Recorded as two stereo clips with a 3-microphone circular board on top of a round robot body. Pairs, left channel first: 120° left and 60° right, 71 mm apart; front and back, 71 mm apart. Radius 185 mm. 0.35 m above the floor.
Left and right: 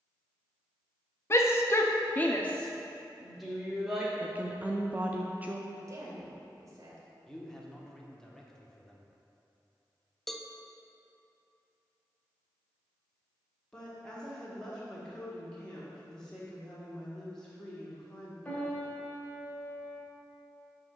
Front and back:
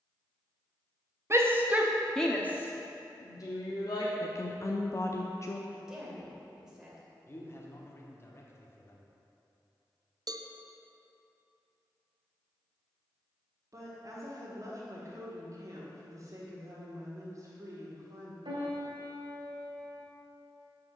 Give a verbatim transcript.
Mister Penis, do you like like an unbodied joke? Dear me, he said. You have not written directly for them. But as I had left my coat in camp for the sake of having my limbs free and climb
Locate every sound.
1.3 s a shout: 150° left, 0.9 m; by 4.1 s 25° left, 1.6 m
4.2 s a woman speaking: 5° right, 0.9 m
5.7 s a woman speaking: 100° right, 2.5 m
7.3 s a man speaking: 40° left, 1.5 m
10.3 s a cowbell: 155° right, 0.6 m
13.7 s a woman speaking: 165° right, 1.8 m
18.4 s a piano: 165° right, 2.5 m